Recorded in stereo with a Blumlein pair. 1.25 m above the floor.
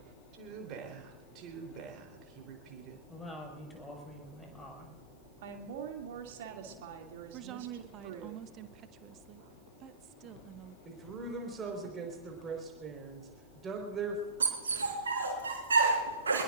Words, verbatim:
Too bad, too bad, he repeated. Allow me to offer you my arm. I am more and more satisfied there is Rajan replied almost impetuously, but still annoyed. They threw themselves against their breastbands, dug their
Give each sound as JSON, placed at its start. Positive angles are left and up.
{"t": 0.3, "sound": "a woman speaking", "azimuth_deg": -35, "distance_m": 4.0}
{"t": 3.1, "sound": "a woman speaking", "azimuth_deg": 10, "distance_m": 6.0}
{"t": 5.4, "sound": "a woman speaking", "azimuth_deg": -55, "distance_m": 2.5}
{"t": 7.3, "sound": "a woman speaking", "azimuth_deg": -35, "distance_m": 1.0}
{"t": 10.8, "sound": "a woman speaking", "azimuth_deg": -20, "distance_m": 4.5}
{"t": 14.4, "sound": "a dog barking", "azimuth_deg": -70, "distance_m": 4.0}